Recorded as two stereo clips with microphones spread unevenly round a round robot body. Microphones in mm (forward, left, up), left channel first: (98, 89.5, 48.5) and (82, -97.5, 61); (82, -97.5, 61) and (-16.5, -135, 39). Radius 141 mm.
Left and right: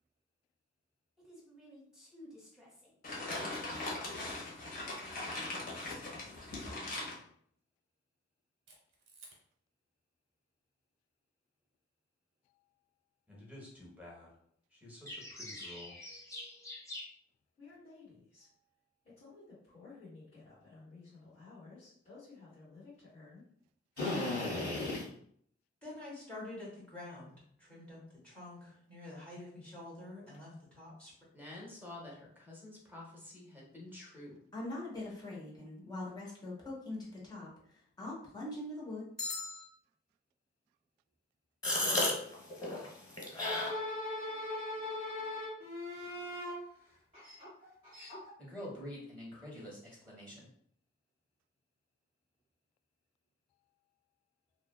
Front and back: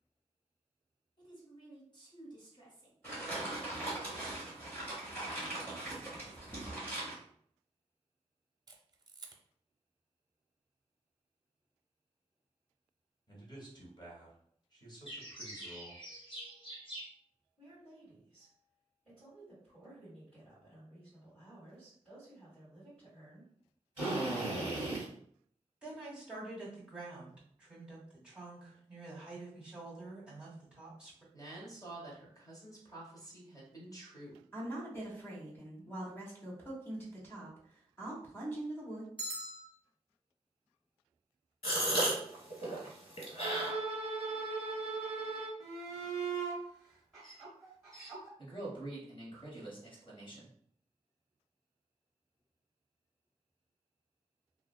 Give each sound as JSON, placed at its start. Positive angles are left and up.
{"t": 1.2, "sound": "a woman speaking", "azimuth_deg": -5, "distance_m": 1.2}
{"t": 3.0, "sound": "crumpling", "azimuth_deg": 105, "distance_m": 0.8}
{"t": 8.7, "sound": "a camera shutter", "azimuth_deg": -110, "distance_m": 0.7}
{"t": 13.3, "sound": "a man speaking", "azimuth_deg": -10, "distance_m": 1.0}
{"t": 15.1, "sound": "a bird", "azimuth_deg": 25, "distance_m": 0.8}
{"t": 17.6, "sound": "a woman speaking", "azimuth_deg": 115, "distance_m": 1.7}
{"t": 24.0, "sound": "a drill", "azimuth_deg": 120, "distance_m": 1.9}
{"t": 25.8, "sound": "a woman speaking", "azimuth_deg": 155, "distance_m": 1.1}
{"t": 31.3, "sound": "a woman speaking", "azimuth_deg": -20, "distance_m": 0.9}
{"t": 34.5, "sound": "a woman speaking", "azimuth_deg": 90, "distance_m": 0.9}
{"t": 39.2, "sound": "a bell", "azimuth_deg": 5, "distance_m": 1.5}
{"t": 41.6, "sound": "a gasp", "azimuth_deg": 15, "distance_m": 1.1}
{"t": 43.4, "sound": "a violin", "azimuth_deg": 85, "distance_m": 1.8}
{"t": 45.6, "sound": "a shout", "azimuth_deg": -95, "distance_m": 1.1}
{"t": 48.4, "sound": "a man speaking", "azimuth_deg": 10, "distance_m": 1.1}